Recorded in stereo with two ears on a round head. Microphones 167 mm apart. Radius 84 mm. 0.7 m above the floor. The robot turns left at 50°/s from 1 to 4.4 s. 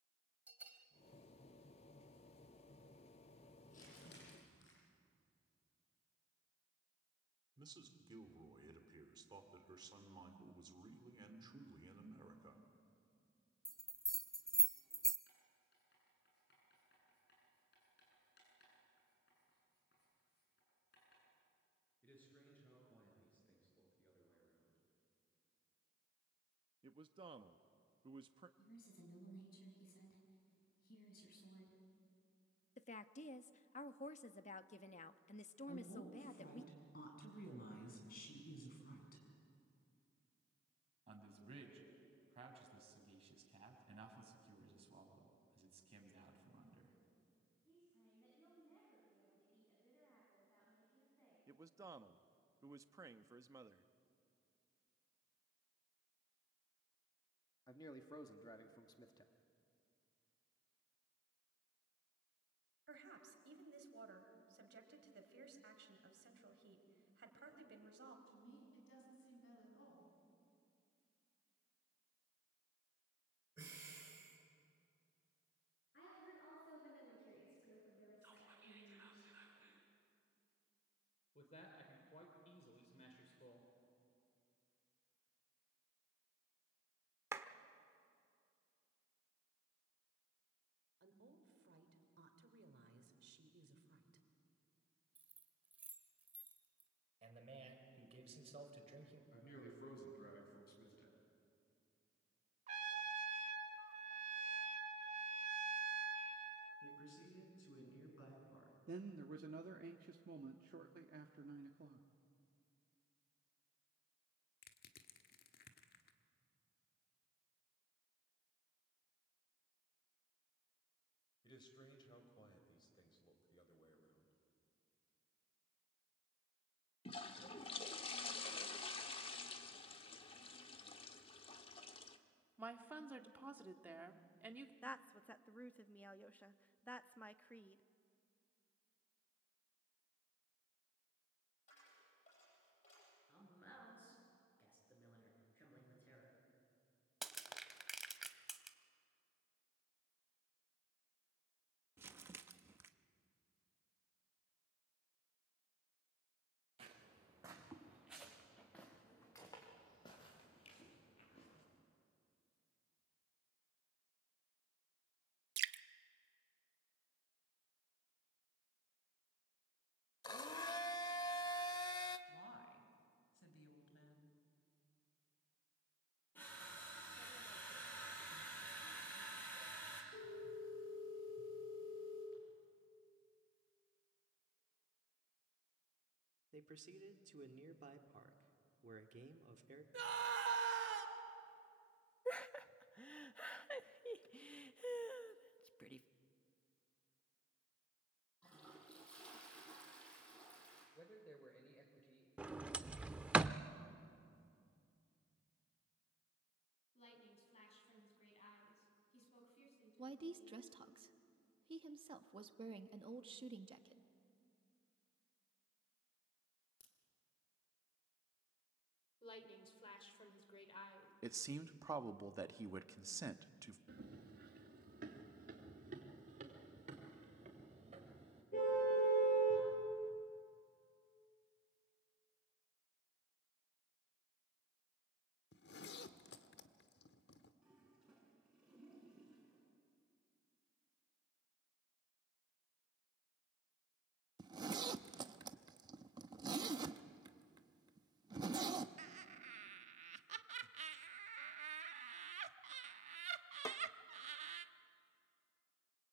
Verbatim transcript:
Missus Gilroy, it appears, thought that her son Michael was really and truly in America. It is strange how quiet these things look the other way around. It was Donald, who was pr- Yours is a noble nature, he said. Here is your sword. The fact is, our horse is about given out, and the storm is so bad that we ought to realize she is a fright. On this bridge crouches the sagacious cat, and often secures a swallow as it skims out from under. He's praying that you'll never be able to eat a bitter apple without making a face. It was Donald, who was praying for his mother. I've nearly frozen driving from Smithtown. Perhaps even this water, subjected to the fierce action of central heat, had partly been resolved. To me, it doesn't seem bad at all. I have heard also another curious proof of your respect. With that, I can quite easily smash your skull. An old fright ought to realize she is a fright. And the man who gives himself to drinking... I'm nearly frozen driving from Smithtown. They proceeded to a nearby park. Then there was another anxious moment shortly after nine o'clock. It is strange how quiet these things look the other way around. My funds are deposited there, and you... That's what's at the root of me, Alyosha. That's my creed. On balance, gasped the milliner, trembling with terror. Said the old man. They proceeded to a nearby park, where a game of air... It's pretty... Whether there were any equity... Lightnings flashed from his great eyes. He spoke fiercely to... Why these dress togs? He himself was wearing an old shooting jacket. Lightnings flashed from his great eyes. It seemed probable that he would consent to...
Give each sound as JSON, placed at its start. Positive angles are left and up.
{"t": 0.5, "sound": "a bell", "side_deg": -10, "distance_m": 1.9}
{"t": 3.7, "sound": "crumpling", "azimuth_deg": 135, "distance_m": 7.5}
{"t": 7.6, "sound": "a man speaking", "side_deg": -25, "distance_m": 2.5}
{"t": 13.7, "sound": "a bell", "side_deg": 5, "distance_m": 0.8}
{"t": 15.3, "sound": "writing", "side_deg": 65, "distance_m": 9.0}
{"t": 22.0, "sound": "a man speaking", "side_deg": 10, "distance_m": 9.5}
{"t": 26.8, "sound": "a man speaking", "side_deg": -30, "distance_m": 0.7}
{"t": 28.6, "sound": "a woman speaking", "side_deg": 60, "distance_m": 5.5}
{"t": 32.8, "sound": "a woman speaking", "side_deg": 40, "distance_m": 0.7}
{"t": 35.7, "sound": "a woman speaking", "side_deg": 55, "distance_m": 5.5}
{"t": 41.1, "sound": "a man speaking", "side_deg": -35, "distance_m": 5.0}
{"t": 47.6, "sound": "a woman speaking", "side_deg": 15, "distance_m": 7.5}
{"t": 51.5, "sound": "a man speaking", "side_deg": -20, "distance_m": 0.8}
{"t": 57.7, "sound": "a man speaking", "side_deg": 25, "distance_m": 1.2}
{"t": 62.9, "sound": "a woman speaking", "side_deg": -65, "distance_m": 3.5}
{"t": 68.3, "sound": "a woman speaking", "side_deg": 80, "distance_m": 7.0}
{"t": 73.6, "sound": "breathing", "side_deg": -15, "distance_m": 8.5}
{"t": 75.9, "sound": "a woman speaking", "side_deg": 60, "distance_m": 9.0}
{"t": 78.2, "sound": "whispering", "side_deg": -10, "distance_m": 9.5}
{"t": 81.3, "sound": "a man speaking", "side_deg": 40, "distance_m": 3.0}
{"t": 87.3, "sound": "a clap", "side_deg": -15, "distance_m": 1.3}
{"t": 91.0, "sound": "a woman speaking", "side_deg": -65, "distance_m": 3.5}
{"t": 95.2, "sound": "keys jangling", "side_deg": -10, "distance_m": 1.6}
{"t": 97.2, "sound": "a man speaking", "side_deg": -35, "distance_m": 4.0}
{"t": 99.3, "sound": "a man speaking", "side_deg": 55, "distance_m": 6.0}
{"t": 102.7, "sound": "a trumpet", "side_deg": -40, "distance_m": 2.0}
{"t": 106.8, "sound": "a man speaking", "side_deg": 85, "distance_m": 9.5}
{"t": 108.9, "sound": "a man speaking", "side_deg": -55, "distance_m": 1.1}
{"t": 114.6, "sound": "crushing", "side_deg": 60, "distance_m": 1.3}
{"t": 121.4, "sound": "a man speaking", "side_deg": 25, "distance_m": 3.0}
{"t": 127.0, "sound": "a toilet flushing", "side_deg": 30, "distance_m": 1.1}
{"t": 132.6, "sound": "a woman speaking", "side_deg": -10, "distance_m": 1.5}
{"t": 134.8, "sound": "a woman speaking", "side_deg": 10, "distance_m": 0.7}
{"t": 141.7, "sound": "a dropped coin", "side_deg": 45, "distance_m": 9.5}
{"t": 143.3, "sound": "a man speaking", "side_deg": 10, "distance_m": 9.5}
{"t": 147.2, "sound": "crushing", "side_deg": 0, "distance_m": 1.2}
{"t": 152.0, "sound": "crumpling", "side_deg": -15, "distance_m": 0.9}
{"t": 156.8, "sound": "footsteps", "side_deg": -35, "distance_m": 3.5}
{"t": 160.7, "sound": "a finger snap", "side_deg": 35, "distance_m": 3.0}
{"t": 165.6, "sound": "dripping", "side_deg": -65, "distance_m": 0.6}
{"t": 170.2, "sound": "a blender", "side_deg": 25, "distance_m": 0.9}
{"t": 172.3, "sound": "a woman speaking", "side_deg": 80, "distance_m": 3.5}
{"t": 176.3, "sound": "crushing", "side_deg": 10, "distance_m": 4.0}
{"t": 180.1, "sound": "a phone ringing", "side_deg": 55, "distance_m": 8.5}
{"t": 186.5, "sound": "a man speaking", "side_deg": -45, "distance_m": 1.7}
{"t": 189.9, "sound": "a scream", "side_deg": -75, "distance_m": 3.0}
{"t": 192.2, "sound": "laughter", "side_deg": 10, "distance_m": 0.7}
{"t": 198.4, "sound": "a toilet flushing", "side_deg": 5, "distance_m": 5.5}
{"t": 200.9, "sound": "a man speaking", "side_deg": 10, "distance_m": 2.0}
{"t": 202.4, "sound": "a sliding door", "side_deg": -10, "distance_m": 0.6}
{"t": 206.9, "sound": "a woman speaking", "side_deg": 40, "distance_m": 5.0}
{"t": 210.0, "sound": "a woman speaking", "side_deg": -30, "distance_m": 1.1}
{"t": 216.8, "sound": "a crack", "side_deg": 45, "distance_m": 2.5}
{"t": 219.2, "sound": "a woman speaking", "side_deg": 30, "distance_m": 2.5}
{"t": 221.2, "sound": "a man speaking", "side_deg": -20, "distance_m": 0.8}
{"t": 223.9, "sound": "running footsteps", "side_deg": -60, "distance_m": 4.0}
{"t": 228.5, "sound": "a car horn", "side_deg": 45, "distance_m": 7.0}
{"t": 235.5, "sound": "a zipper", "side_deg": 65, "distance_m": 1.1}
{"t": 237.6, "sound": "a toilet flushing", "side_deg": -5, "distance_m": 8.5}
{"t": 244.4, "sound": "a zipper", "side_deg": -25, "distance_m": 0.7}
{"t": 249.0, "sound": "laughter", "side_deg": -40, "distance_m": 1.2}
{"t": 253.7, "sound": "a snare drum", "side_deg": 15, "distance_m": 0.5}